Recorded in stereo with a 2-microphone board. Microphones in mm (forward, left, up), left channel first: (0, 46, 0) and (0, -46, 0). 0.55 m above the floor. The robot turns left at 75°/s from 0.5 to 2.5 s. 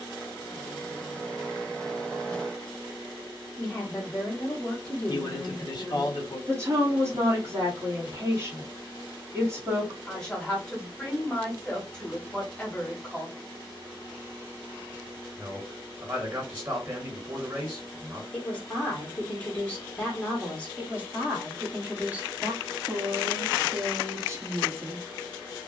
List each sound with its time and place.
3.6 s a woman speaking: 5° left (ahead or behind), 1.1 m
5.1 s a man speaking: 45° left (ahead or behind), 1.1 m
6.5 s a woman speaking: 30° right (ahead or behind), 1.4 m
10.1 s a woman speaking: 10° left (ahead or behind), 1.2 m
15.4 s a man speaking: 20° right (ahead or behind), 1.7 m
18.3 s a woman speaking: 10° left (ahead or behind), 1.0 m
20.8 s a woman speaking: 15° right (ahead or behind), 0.8 m
22.6 s a woman speaking: 30° right (ahead or behind), 0.7 m